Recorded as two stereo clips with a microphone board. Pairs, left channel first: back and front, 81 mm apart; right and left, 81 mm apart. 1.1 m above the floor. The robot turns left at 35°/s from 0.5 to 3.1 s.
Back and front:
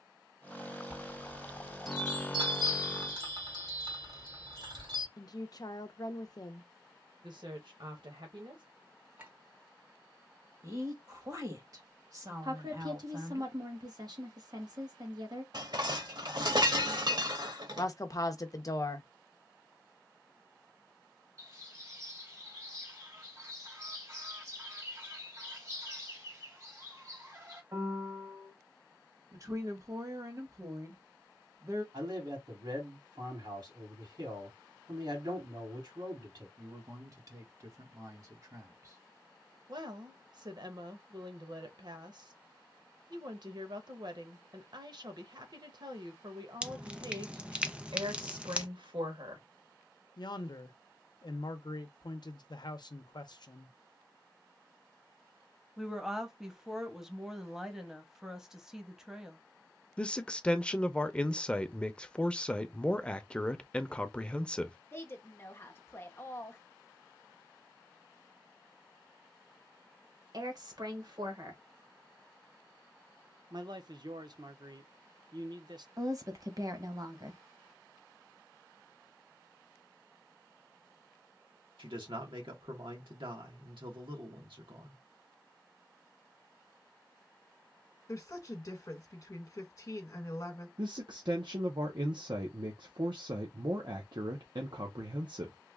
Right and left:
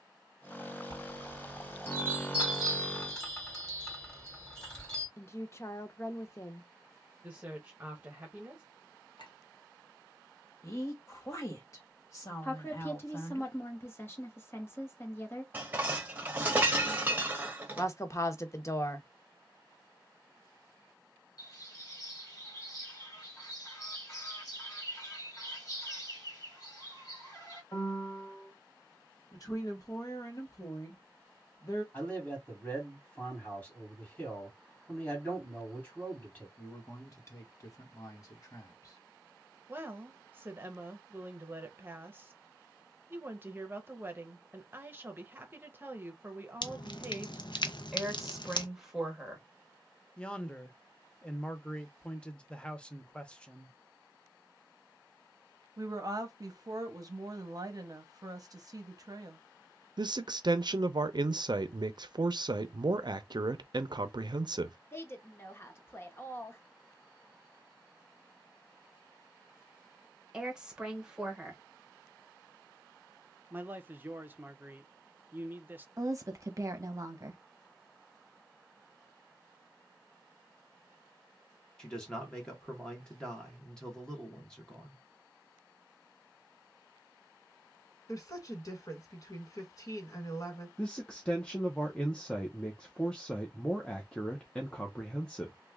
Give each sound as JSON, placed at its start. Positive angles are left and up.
{"t": 0.9, "sound": "a chime", "azimuth_deg": 65, "distance_m": 2.0}
{"t": 5.2, "sound": "a woman speaking", "azimuth_deg": -145, "distance_m": 0.6}
{"t": 7.2, "sound": "a woman speaking", "azimuth_deg": 20, "distance_m": 1.1}
{"t": 9.2, "sound": "a clink", "azimuth_deg": -65, "distance_m": 1.2}
{"t": 10.6, "sound": "a woman speaking", "azimuth_deg": -40, "distance_m": 1.8}
{"t": 12.4, "sound": "a woman speaking", "azimuth_deg": -30, "distance_m": 1.1}
{"t": 15.5, "sound": "dishes clattering", "azimuth_deg": 25, "distance_m": 1.0}
{"t": 17.8, "sound": "a woman speaking", "azimuth_deg": -140, "distance_m": 0.7}
{"t": 21.4, "sound": "a bird", "azimuth_deg": -50, "distance_m": 1.6}
{"t": 27.7, "sound": "a piano", "azimuth_deg": -45, "distance_m": 1.7}
{"t": 29.3, "sound": "a woman speaking", "azimuth_deg": -50, "distance_m": 1.0}
{"t": 31.9, "sound": "a man speaking", "azimuth_deg": -20, "distance_m": 2.0}
{"t": 36.6, "sound": "a man speaking", "azimuth_deg": -45, "distance_m": 1.3}
{"t": 39.7, "sound": "a woman speaking", "azimuth_deg": 25, "distance_m": 0.9}
{"t": 46.6, "sound": "dripping", "azimuth_deg": -75, "distance_m": 0.5}
{"t": 47.9, "sound": "a woman speaking", "azimuth_deg": 5, "distance_m": 1.5}
{"t": 50.2, "sound": "a man speaking", "azimuth_deg": -165, "distance_m": 0.7}
{"t": 55.8, "sound": "a woman speaking", "azimuth_deg": 80, "distance_m": 0.8}
{"t": 60.0, "sound": "a man speaking", "azimuth_deg": 105, "distance_m": 0.5}
{"t": 64.9, "sound": "a woman speaking", "azimuth_deg": -135, "distance_m": 0.8}
{"t": 70.3, "sound": "a woman speaking", "azimuth_deg": 10, "distance_m": 1.2}
{"t": 73.5, "sound": "a man speaking", "azimuth_deg": 25, "distance_m": 0.6}
{"t": 76.0, "sound": "a woman speaking", "azimuth_deg": 40, "distance_m": 0.9}
{"t": 81.8, "sound": "a man speaking", "azimuth_deg": -10, "distance_m": 1.1}
{"t": 88.1, "sound": "a woman speaking", "azimuth_deg": -130, "distance_m": 1.3}
{"t": 90.8, "sound": "a man speaking", "azimuth_deg": -15, "distance_m": 0.6}